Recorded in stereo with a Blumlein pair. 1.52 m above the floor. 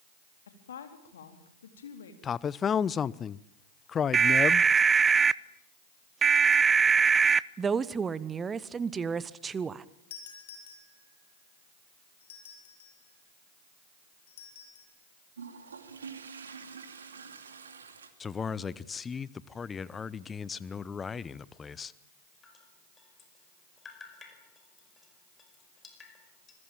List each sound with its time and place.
0.5 s a woman speaking: 65° left, 3.5 m
2.2 s a man speaking: 20° left, 0.6 m
4.1 s an alarm: 20° right, 0.6 m
7.6 s a woman speaking: 20° right, 1.1 m
10.1 s a doorbell: 60° left, 5 m
15.4 s a toilet flushing: 70° right, 2.5 m
18.2 s a man speaking: 20° left, 0.9 m
22.4 s dripping: 20° left, 5 m